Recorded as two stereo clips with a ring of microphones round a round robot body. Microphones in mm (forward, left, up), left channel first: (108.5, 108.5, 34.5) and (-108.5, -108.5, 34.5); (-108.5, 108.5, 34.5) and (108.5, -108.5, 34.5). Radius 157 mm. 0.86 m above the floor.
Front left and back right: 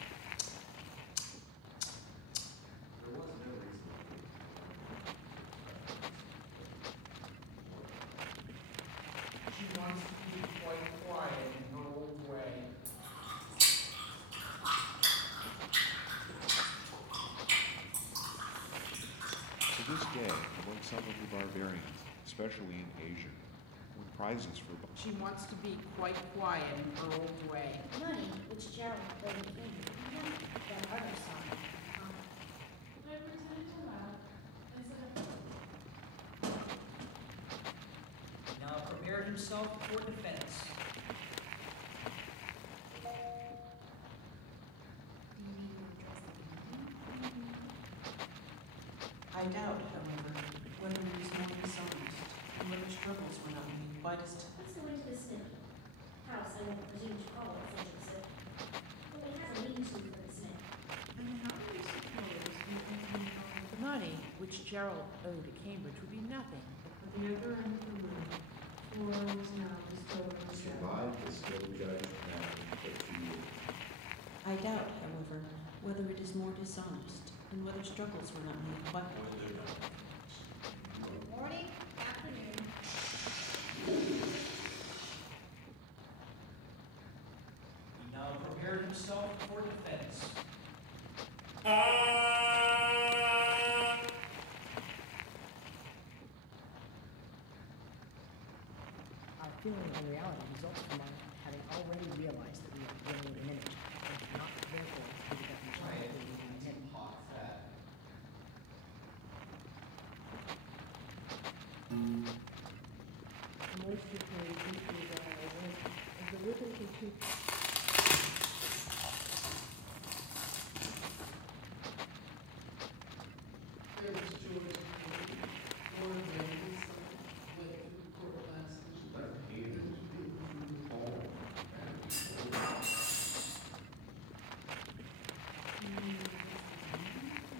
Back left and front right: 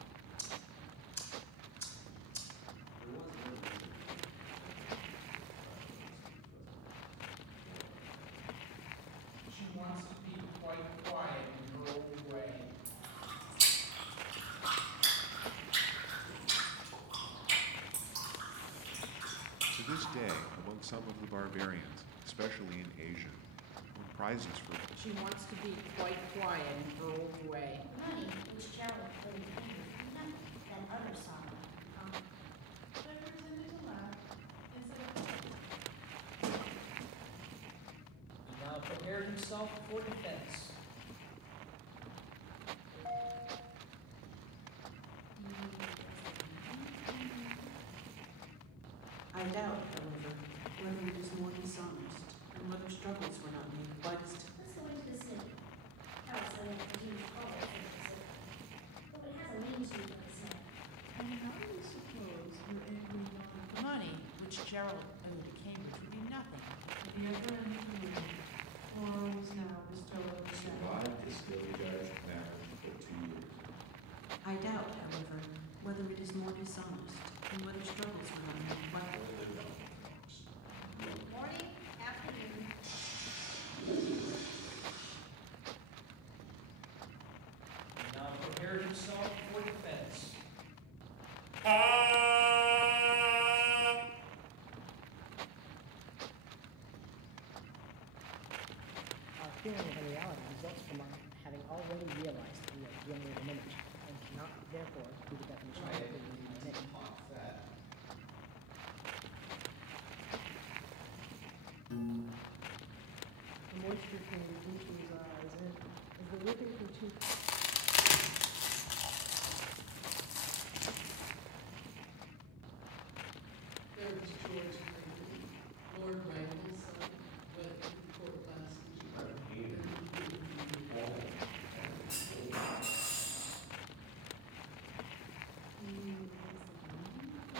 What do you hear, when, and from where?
0.4 s ticking: 50° left, 1.4 m
3.0 s a man speaking: 160° right, 3.5 m
9.5 s a woman speaking: 145° left, 4 m
12.8 s chewing: 115° right, 5.5 m
19.8 s a man speaking: 15° right, 0.5 m
25.0 s a woman speaking: 15° left, 0.8 m
27.9 s a woman speaking: 120° left, 2 m
33.0 s a woman speaking: 140° right, 5 m
35.1 s a thud: 85° right, 0.7 m
38.5 s a man speaking: 60° left, 1.7 m
42.9 s a ringtone: 155° left, 2 m
45.4 s a woman speaking: 165° right, 1.5 m
49.3 s a woman speaking: 130° right, 2 m
54.6 s a woman speaking: 150° left, 2.5 m
61.2 s a woman speaking: 165° right, 1.2 m
63.7 s a woman speaking: 140° left, 0.8 m
67.0 s a woman speaking: 85° right, 2.5 m
70.5 s a man speaking: 70° right, 2.5 m
74.4 s a woman speaking: 115° left, 1.3 m
79.1 s a man speaking: 115° right, 3.5 m
81.3 s a woman speaking: 155° left, 1.6 m
82.8 s a toilet flushing: 155° left, 4.5 m
88.0 s a man speaking: 135° right, 4.5 m
91.6 s singing: 65° right, 1.4 m
99.4 s a man speaking: 40° left, 0.6 m
105.8 s a man speaking: 125° right, 5 m
111.9 s a piano: 175° right, 1.0 m
113.7 s a woman speaking: 65° right, 0.7 m
117.2 s a crack: 130° left, 0.6 m
124.0 s a woman speaking: 100° right, 4.5 m
128.9 s a man speaking: 175° left, 5 m
132.1 s a clunk: 175° left, 4 m
135.8 s a woman speaking: 85° left, 2 m